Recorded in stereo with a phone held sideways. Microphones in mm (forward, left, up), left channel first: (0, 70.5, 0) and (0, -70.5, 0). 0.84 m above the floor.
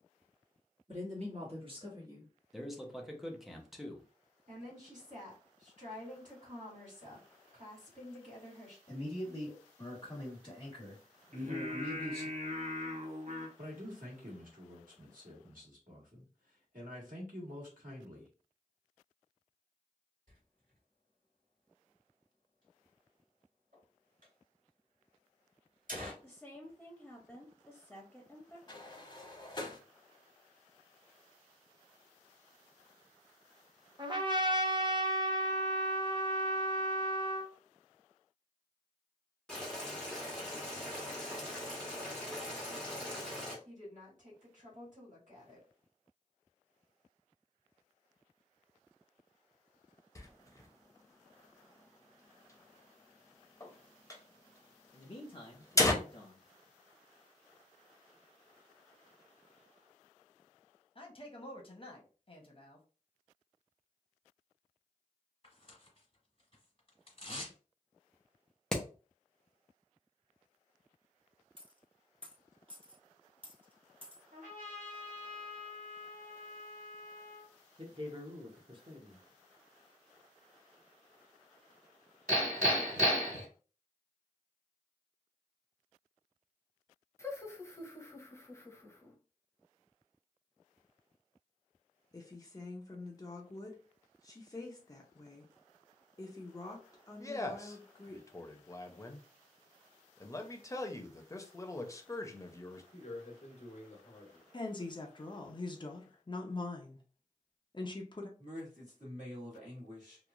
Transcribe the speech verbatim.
But in the meanwhile, they'll discover you. Theirs looked like a good camp, too. And then she sat, striving to calm herself, clasping together her... Immediately, we're coming to anchor. Mm-hmm. But I do thank you, Mister Wildsmith, said Missus Boffin, and I thank you most kindly. The same thing happened the second and third. He did not take the trouble to look at it. In the meantime, he moved on. I'd take him over tonight, answered Alf. It gave her a ruler for persuasion. If he sang from the dogwood, she faced that way. If he rocked on yes, the wild green... retorted Gladwin. And let me tell you that this little excursion of yours... Peter had been doing the hard work. Pansy's, after all, his daughter, not mine. And she put up... Mirth is the mail of anguish,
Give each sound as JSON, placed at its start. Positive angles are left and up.
{"t": 0.9, "sound": "a woman speaking", "side_deg": -55, "distance_m": 1.6}
{"t": 2.5, "sound": "a man speaking", "side_deg": 0, "distance_m": 0.6}
{"t": 4.5, "sound": "a woman speaking", "side_deg": -60, "distance_m": 1.9}
{"t": 8.9, "sound": "a man speaking", "side_deg": 35, "distance_m": 1.3}
{"t": 11.3, "sound": "singing", "side_deg": -65, "distance_m": 0.8}
{"t": 13.6, "sound": "a man speaking", "side_deg": -75, "distance_m": 1.4}
{"t": 20.3, "sound": "a door slam", "side_deg": -75, "distance_m": 1.6}
{"t": 26.2, "sound": "a woman speaking", "side_deg": 10, "distance_m": 0.6}
{"t": 28.7, "sound": "a sliding door", "side_deg": 30, "distance_m": 0.7}
{"t": 34.0, "sound": "a trumpet", "side_deg": -30, "distance_m": 0.6}
{"t": 39.5, "sound": "boiling", "side_deg": 5, "distance_m": 1.3}
{"t": 43.6, "sound": "a woman speaking", "side_deg": -65, "distance_m": 1.8}
{"t": 50.1, "sound": "a door slam", "side_deg": 25, "distance_m": 0.6}
{"t": 54.9, "sound": "a man speaking", "side_deg": 40, "distance_m": 0.8}
{"t": 61.0, "sound": "a man speaking", "side_deg": 40, "distance_m": 0.7}
{"t": 65.4, "sound": "tearing paper", "side_deg": 40, "distance_m": 1.2}
{"t": 68.7, "sound": "hammering", "side_deg": 5, "distance_m": 0.6}
{"t": 71.6, "sound": "a dropped coin", "side_deg": -40, "distance_m": 1.0}
{"t": 74.3, "sound": "a trumpet", "side_deg": -60, "distance_m": 1.2}
{"t": 77.8, "sound": "a man speaking", "side_deg": -35, "distance_m": 0.8}
{"t": 82.3, "sound": "hammering", "side_deg": -75, "distance_m": 1.8}
{"t": 87.2, "sound": "laughter", "side_deg": 20, "distance_m": 0.7}
{"t": 92.1, "sound": "a woman speaking", "side_deg": 25, "distance_m": 0.5}
{"t": 97.2, "sound": "a man speaking", "side_deg": 25, "distance_m": 0.5}
{"t": 102.9, "sound": "a man speaking", "side_deg": 50, "distance_m": 1.1}
{"t": 104.5, "sound": "a woman speaking", "side_deg": 35, "distance_m": 0.5}
{"t": 108.4, "sound": "a man speaking", "side_deg": -60, "distance_m": 1.7}